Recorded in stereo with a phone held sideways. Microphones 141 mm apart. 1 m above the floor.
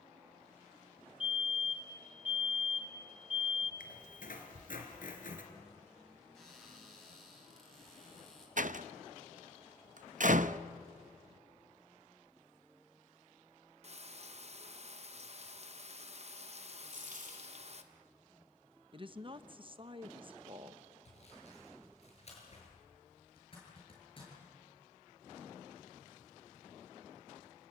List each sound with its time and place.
1.2 s a fire alarm: 65° right (ahead or behind), 6 m
3.8 s a squeak: 75° left (ahead or behind), 3 m
6.4 s a cupboard door: centre (ahead or behind), 5 m
8.6 s a door slam: 65° right (ahead or behind), 0.6 m
13.8 s frying: 50° right (ahead or behind), 1.1 m
16.8 s a dropped coin: 70° right (ahead or behind), 3.5 m
18.9 s a woman speaking: 35° right (ahead or behind), 0.8 m
21.1 s sawing: 50° left (ahead or behind), 7 m
23.4 s a zipper: 40° left (ahead or behind), 7.5 m